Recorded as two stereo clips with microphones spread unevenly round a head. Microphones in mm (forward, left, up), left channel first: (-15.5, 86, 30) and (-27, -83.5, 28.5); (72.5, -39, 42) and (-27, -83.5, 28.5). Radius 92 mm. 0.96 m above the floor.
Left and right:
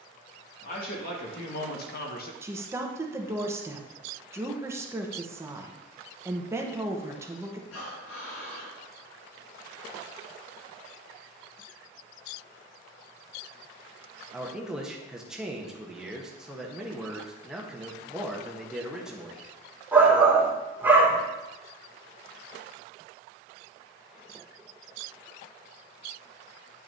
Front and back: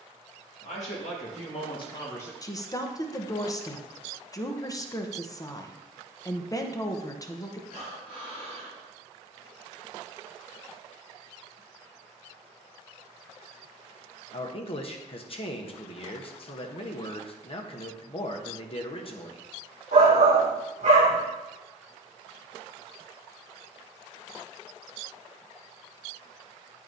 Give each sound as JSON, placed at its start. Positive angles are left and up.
{"t": 0.6, "sound": "a man speaking", "azimuth_deg": 45, "distance_m": 2.5}
{"t": 2.4, "sound": "a woman speaking", "azimuth_deg": -25, "distance_m": 0.9}
{"t": 7.7, "sound": "breathing", "azimuth_deg": 80, "distance_m": 4.0}
{"t": 14.3, "sound": "a man speaking", "azimuth_deg": -10, "distance_m": 1.1}
{"t": 19.9, "sound": "a shout", "azimuth_deg": -170, "distance_m": 2.5}